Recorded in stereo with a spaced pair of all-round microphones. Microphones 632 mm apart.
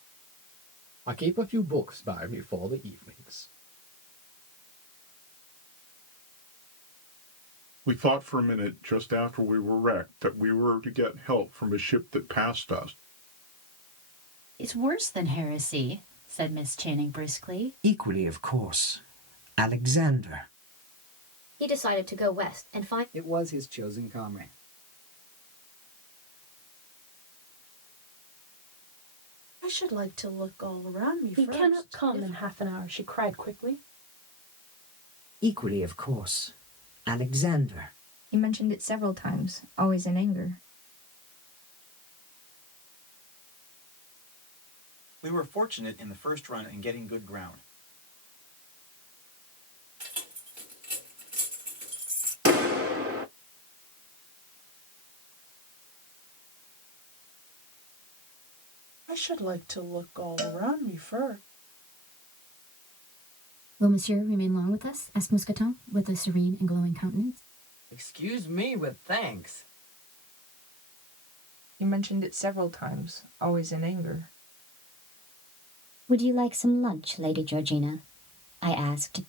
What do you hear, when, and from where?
1.1 s a man speaking: 10° right (ahead or behind), 1.3 m
7.9 s a man speaking: 70° right (ahead or behind), 1.3 m
14.6 s a woman speaking: 75° right (ahead or behind), 3 m
17.8 s a man speaking: 40° right (ahead or behind), 1.0 m
21.6 s a woman speaking: 70° right (ahead or behind), 2 m
23.1 s a man speaking: 65° right (ahead or behind), 2.0 m
29.6 s a woman speaking: 85° right, 2.5 m
31.4 s a woman speaking: 65° right (ahead or behind), 1.3 m
35.4 s a man speaking: 5° right (ahead or behind), 1.8 m
38.3 s a woman speaking: 60° right (ahead or behind), 2.5 m
45.2 s a man speaking: 70° right (ahead or behind), 2.5 m
50.0 s keys jangling: 45° right (ahead or behind), 1.8 m
52.5 s a clap: 20° right (ahead or behind), 2 m
59.1 s a woman speaking: 45° right (ahead or behind), 2 m
60.4 s a cowbell: 25° right (ahead or behind), 2.5 m
63.8 s a woman speaking: 25° right (ahead or behind), 2.5 m
67.9 s a woman speaking: 70° right (ahead or behind), 2.5 m
71.8 s a woman speaking: 50° right (ahead or behind), 1.2 m
76.1 s a woman speaking: 10° right (ahead or behind), 1.4 m